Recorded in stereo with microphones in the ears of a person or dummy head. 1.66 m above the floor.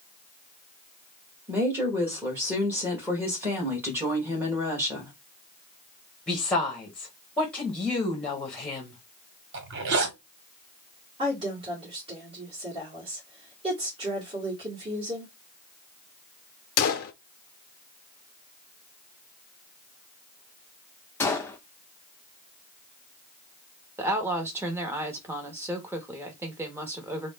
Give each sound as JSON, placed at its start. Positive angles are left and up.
{"t": 1.5, "sound": "a woman speaking", "side_deg": -15, "distance_m": 1.3}
{"t": 6.3, "sound": "a woman speaking", "side_deg": 5, "distance_m": 1.0}
{"t": 9.5, "sound": "a zipper", "side_deg": -55, "distance_m": 1.0}
{"t": 11.2, "sound": "a woman speaking", "side_deg": -35, "distance_m": 1.6}
{"t": 16.8, "sound": "a gunshot", "side_deg": 50, "distance_m": 0.6}
{"t": 21.2, "sound": "a gunshot", "side_deg": 10, "distance_m": 0.5}
{"t": 24.0, "sound": "a woman speaking", "side_deg": -10, "distance_m": 0.7}